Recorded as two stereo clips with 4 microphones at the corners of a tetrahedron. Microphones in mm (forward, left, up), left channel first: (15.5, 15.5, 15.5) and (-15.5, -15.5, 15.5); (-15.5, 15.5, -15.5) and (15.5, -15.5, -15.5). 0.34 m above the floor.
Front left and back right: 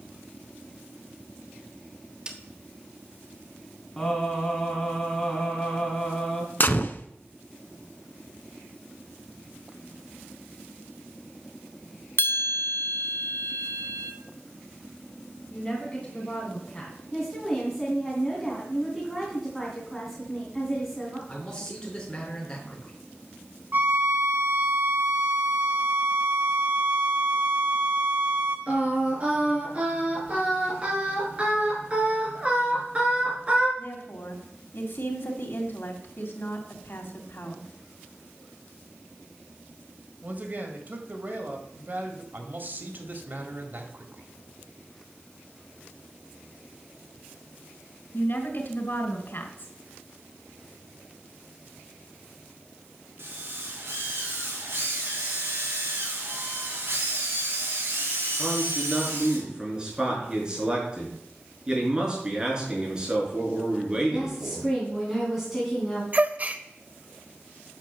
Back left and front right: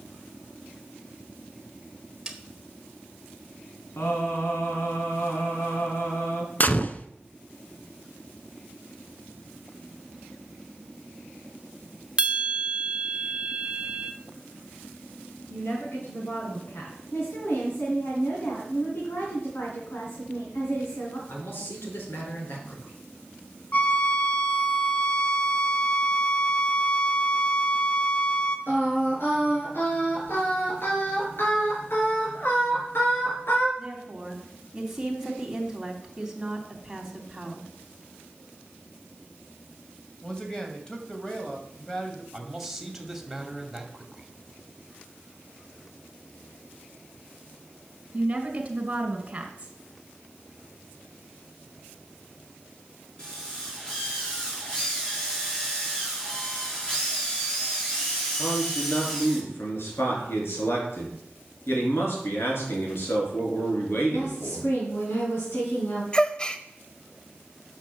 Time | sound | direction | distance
2.3 | a snare drum | 105° right | 1.5 m
4.0 | singing | 125° left | 3 m
6.6 | a gunshot | 85° left | 0.7 m
12.2 | a bell | 20° left | 0.6 m
15.5 | a woman speaking | 110° left | 3.5 m
17.1 | a woman speaking | 130° left | 3 m
21.3 | a man speaking | 115° left | 4.5 m
23.7 | a violin | 165° right | 1.4 m
28.7 | singing | 160° left | 4.5 m
33.8 | a woman speaking | 35° left | 2.5 m
40.2 | a man speaking | 160° right | 2 m
42.3 | a man speaking | 130° right | 2.0 m
48.1 | a woman speaking | 20° left | 2.5 m
53.2 | a drill | 155° right | 5.5 m
58.4 | a man speaking | 155° left | 4.5 m
64.1 | a woman speaking | 140° left | 3 m
66.1 | a gasp | 170° right | 0.7 m